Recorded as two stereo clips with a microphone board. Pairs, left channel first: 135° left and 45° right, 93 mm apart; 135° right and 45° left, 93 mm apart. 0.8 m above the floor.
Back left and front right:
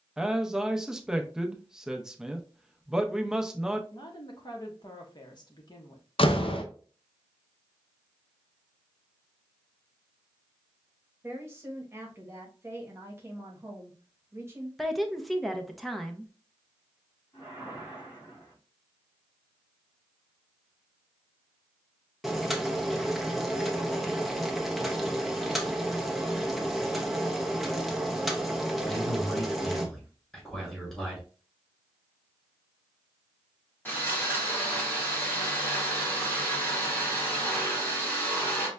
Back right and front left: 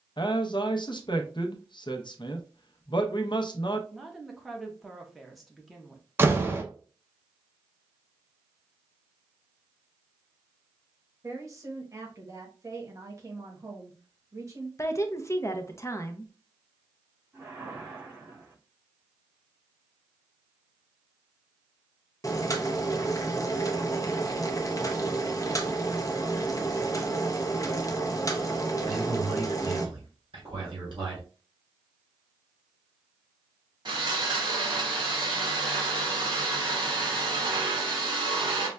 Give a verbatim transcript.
"As I suspected," said Smith, "but we must not—" "Not in the crowded thoroughfares, to begin with." Very soon after that, Faye and I came on home, reaching... But I didn't see that at the time. I quietly replied.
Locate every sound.
0.2 s a man speaking: 130° right, 0.6 m
3.9 s a woman speaking: 135° left, 0.9 m
6.2 s a door slam: 110° left, 0.6 m
11.2 s a woman speaking: 10° left, 0.9 m
14.8 s a woman speaking: 135° right, 0.5 m
17.3 s a whoosh: 105° left, 1.9 m
22.2 s boiling: 135° right, 0.7 m
28.9 s a man speaking: 55° left, 2 m
33.9 s sawing: 70° left, 1.5 m